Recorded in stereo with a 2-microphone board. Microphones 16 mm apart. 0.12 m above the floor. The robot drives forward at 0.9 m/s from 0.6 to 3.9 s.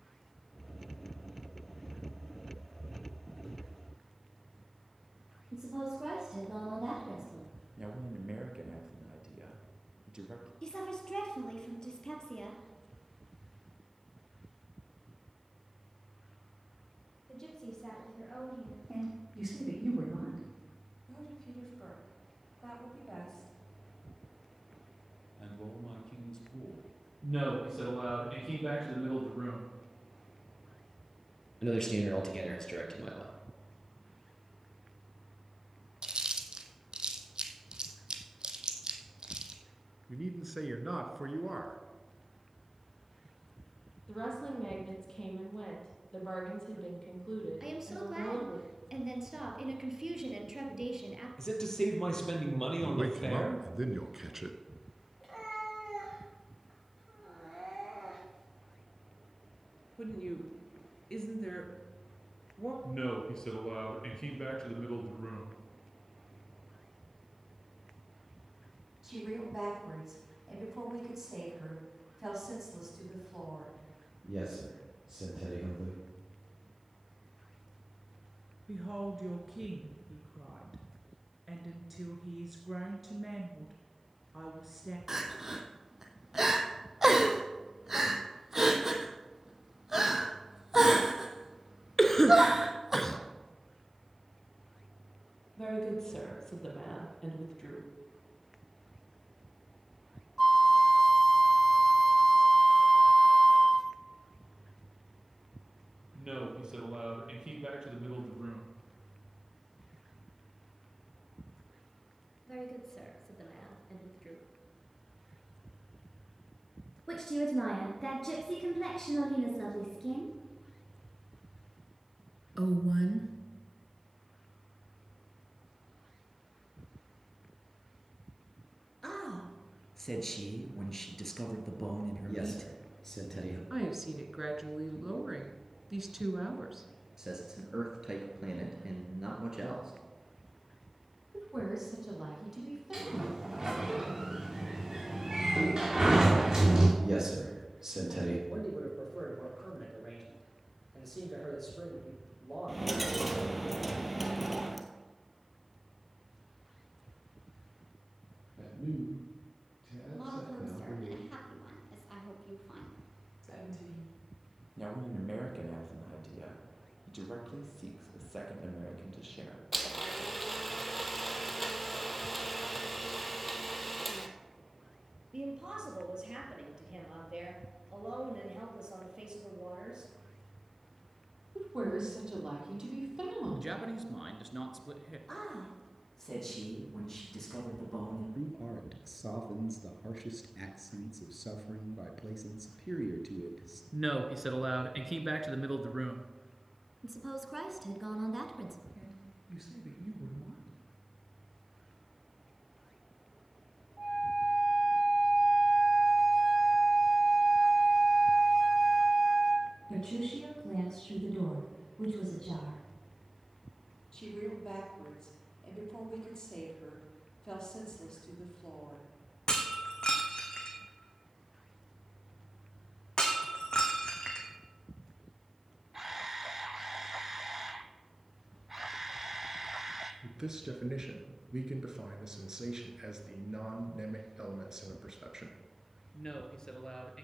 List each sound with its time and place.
5.5 s a woman speaking: 30° right (ahead or behind), 3 m
7.8 s a man speaking: 55° right (ahead or behind), 2 m
10.6 s a woman speaking: 55° left (ahead or behind), 3 m
17.3 s a woman speaking: 30° left (ahead or behind), 3.5 m
18.9 s a woman speaking: 20° right (ahead or behind), 7 m
21.1 s a woman speaking: 30° left (ahead or behind), 5.5 m
25.4 s a man speaking: 45° left (ahead or behind), 2.5 m
27.2 s a man speaking: 15° right (ahead or behind), 4 m
31.6 s a man speaking: 35° left (ahead or behind), 2 m
36.0 s chewing: 70° right (ahead or behind), 1.1 m
40.1 s a man speaking: 10° right (ahead or behind), 1.3 m
44.1 s a woman speaking: 45° left (ahead or behind), 3.5 m
47.6 s a woman speaking: 30° right (ahead or behind), 2 m
51.4 s a man speaking: 35° left (ahead or behind), 2.5 m
52.8 s a man speaking: 20° right (ahead or behind), 1.2 m
55.2 s a cat meowing: 15° right (ahead or behind), 6.5 m
60.0 s a woman speaking: 45° left (ahead or behind), 2 m
62.8 s a man speaking: 50° left (ahead or behind), 2 m
69.0 s a woman speaking: 25° right (ahead or behind), 6.5 m
74.2 s a man speaking: 15° right (ahead or behind), 4 m
78.7 s a woman speaking: 10° right (ahead or behind), 1.3 m
85.1 s crying: 25° right (ahead or behind), 1.5 m
92.0 s a cough: 20° left (ahead or behind), 1.2 m
95.6 s a woman speaking: 30° left (ahead or behind), 3.5 m
100.4 s a flute: 10° left (ahead or behind), 0.6 m
106.1 s a man speaking: 60° right (ahead or behind), 3 m
112.5 s a woman speaking: 20° left (ahead or behind), 2.5 m
117.1 s a woman speaking: 15° left (ahead or behind), 2 m
122.6 s a woman speaking: 15° right (ahead or behind), 1.2 m
129.0 s a man speaking: 20° left (ahead or behind), 1.8 m
132.3 s a man speaking: 15° left (ahead or behind), 1.9 m
133.7 s a woman speaking: 15° right (ahead or behind), 1.5 m
137.2 s a man speaking: 35° right (ahead or behind), 1.8 m
141.3 s a woman speaking: 20° right (ahead or behind), 5.5 m
142.9 s a sliding door: 35° right (ahead or behind), 5.5 m
147.0 s a man speaking: 25° right (ahead or behind), 6 m
148.5 s a man speaking: 5° left (ahead or behind), 5 m
152.7 s a dropped coin: centre (ahead or behind), 1.2 m
158.6 s a man speaking: 5° right (ahead or behind), 4 m
160.1 s a woman speaking: 5° left (ahead or behind), 3 m
163.4 s a woman speaking: 20° left (ahead or behind), 6 m
164.8 s a man speaking: centre (ahead or behind), 3 m
169.7 s a blender: 5° left (ahead or behind), 1.2 m
175.3 s a woman speaking: 65° right (ahead or behind), 3.5 m
181.6 s a woman speaking: 50° right (ahead or behind), 4 m
183.6 s a man speaking: 5° right (ahead or behind), 1.5 m
185.3 s a man speaking: 20° left (ahead or behind), 5.5 m
188.3 s a man speaking: centre (ahead or behind), 1.6 m
193.9 s a man speaking: 10° right (ahead or behind), 1.3 m
197.0 s a woman speaking: centre (ahead or behind), 1.3 m
198.9 s a woman speaking: 15° right (ahead or behind), 2.5 m
204.0 s a flute: 20° right (ahead or behind), 4.5 m
209.9 s a woman speaking: 40° left (ahead or behind), 5 m
214.1 s a woman speaking: 45° left (ahead or behind), 3.5 m
219.5 s breaking glass: 65° left (ahead or behind), 2.0 m
225.9 s a camera shutter: 20° right (ahead or behind), 0.8 m
230.2 s a man speaking: 35° right (ahead or behind), 1.9 m
236.1 s a man speaking: 55° left (ahead or behind), 1.8 m